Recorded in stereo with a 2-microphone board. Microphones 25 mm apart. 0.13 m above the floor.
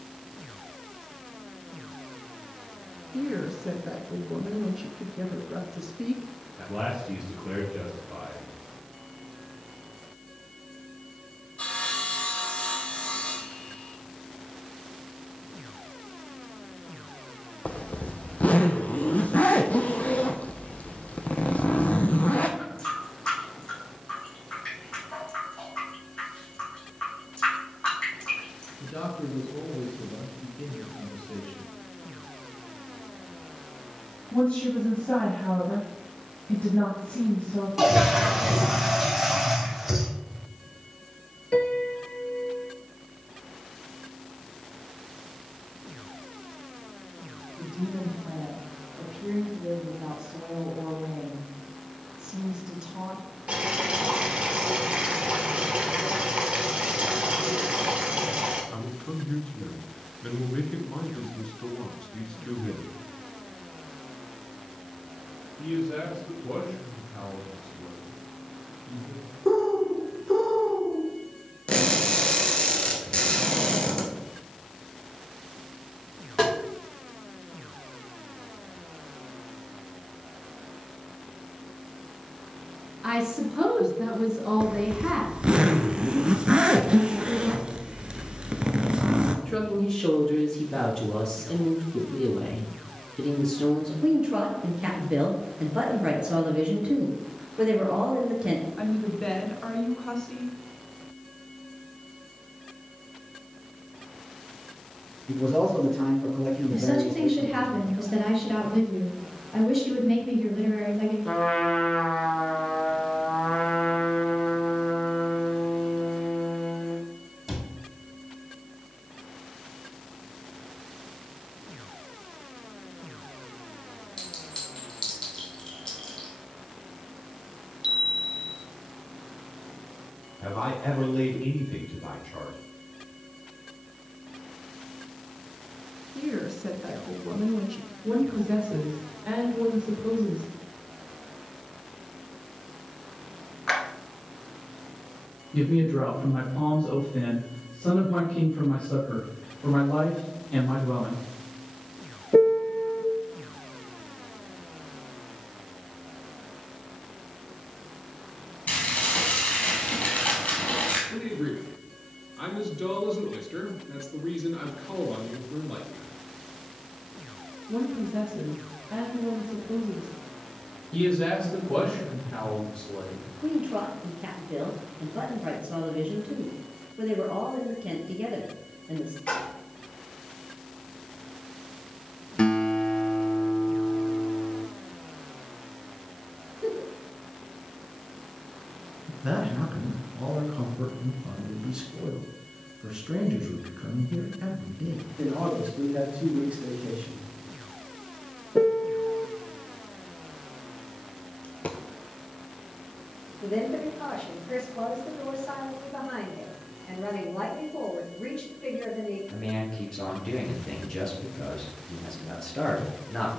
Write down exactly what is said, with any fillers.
Here, said that good woman when she could get her breath to speak, at last he is declared justified. The doctor was always the one to begin the conversation. Once she was inside, however, it did not seem so. The demon planet, appearing to live without soil or rain, seems to taunt. I will come here tonight, and will make it my business to watch these two in. He has asked the pleasure of Paladin's will. I suppose that was all they had. Shrugging his shoulders, he bowed to us and moved quickly away, hitting the stones. Wingtrot and Cap'n Bill and Button Bright saw the vision too, for they were all in the tent. Under the bed, are you, hussy? It was also the time for collecting the If such a thing should happen, is that I should outlive you. I wish you would make me your literary legacy. Have I ever laid anything to thy charge? Here, said that good woman when she one possesses, and one supposes. Give me a draught from thy palms, O Finn, son of my king, for my supper, for my life and my dwelling. Pretty agreement. I'm as dull as an oyster. That's the reason I've called on you for enlightenment. One possesses, and one supposes. He has asked the question, Paladin Slade. Wingtrot and Cap'n Bill and Button Bright saw the vision too, for they were all in the tent together, and the If that happened, all our comfort and fun would be spoiled, for strangers would be coming here every day. In August, we have two weeks vacation. With infinite caution, Chris closed the door silently behind him, and running lightly forward, reached the figure of the negro. A man keeps on doing a thing just because he has got started, not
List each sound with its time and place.
3.1 s a woman speaking: 15° right (ahead or behind), 1.2 m
6.6 s a man speaking: 10° right (ahead or behind), 3 m
11.6 s sawing: 55° left (ahead or behind), 1.1 m
17.6 s a zipper: 80° left, 0.9 m
22.6 s a running tap: 35° left (ahead or behind), 5 m
28.8 s a man speaking: 60° left (ahead or behind), 3.5 m
34.3 s a woman speaking: 60° left (ahead or behind), 3 m
37.8 s a toilet flushing: 15° right (ahead or behind), 1.7 m
41.5 s a piano: 55° left (ahead or behind), 0.9 m
47.6 s a woman speaking: 35° right (ahead or behind), 2.0 m
53.5 s boiling: 50° right (ahead or behind), 2.0 m
58.7 s a man speaking: 30° left (ahead or behind), 1.5 m
65.6 s a man speaking: 20° left (ahead or behind), 3 m
69.5 s a bird: 10° left (ahead or behind), 1.9 m
71.7 s crushing: 40° left (ahead or behind), 1.6 m
76.4 s tapping: 15° left (ahead or behind), 5 m
83.0 s a woman speaking: 25° right (ahead or behind), 2.0 m
84.6 s a zipper: 40° right (ahead or behind), 0.9 m
89.5 s a woman speaking: 15° left (ahead or behind), 1.9 m
94.0 s a woman speaking: 40° right (ahead or behind), 2.5 m
98.8 s a woman speaking: 20° left (ahead or behind), 1.3 m
105.3 s a man speaking: 10° left (ahead or behind), 3.5 m
106.7 s a woman speaking: 5° right (ahead or behind), 3 m
111.2 s a trumpet: 30° left (ahead or behind), 1.8 m
117.5 s a cupboard door: 10° right (ahead or behind), 1.8 m
124.2 s a clink: 25° left (ahead or behind), 3 m
127.8 s a chime: 30° right (ahead or behind), 1.6 m
130.4 s a man speaking: 50° left (ahead or behind), 4 m
136.2 s a woman speaking: 15° right (ahead or behind), 1.1 m
138.0 s a woman speaking: 50° right (ahead or behind), 2.5 m
143.7 s a clap: 10° left (ahead or behind), 1.8 m
145.5 s a man speaking: 40° left (ahead or behind), 4 m
152.3 s a piano: 40° left (ahead or behind), 0.6 m
158.7 s dishes clattering: 65° left (ahead or behind), 2.5 m
161.1 s a man speaking: 10° right (ahead or behind), 2 m
167.7 s a woman speaking: 40° right (ahead or behind), 1.7 m
170.9 s a man speaking: 30° left (ahead or behind), 5 m
173.4 s a woman speaking: 55° right (ahead or behind), 2.5 m
179.3 s a splash: 50° left (ahead or behind), 2.5 m
182.4 s a guitar: 35° left (ahead or behind), 0.8 m
186.6 s a giggle: centre (ahead or behind), 3.5 m
189.1 s a man speaking: 30° right (ahead or behind), 1.7 m
195.2 s a man speaking: 55° right (ahead or behind), 3 m
198.6 s a piano: 10° left (ahead or behind), 0.5 m
201.4 s a dropped coin: 65° left (ahead or behind), 0.9 m
203.4 s a woman speaking: 30° left (ahead or behind), 4.5 m
209.3 s a man speaking: 20° left (ahead or behind), 3 m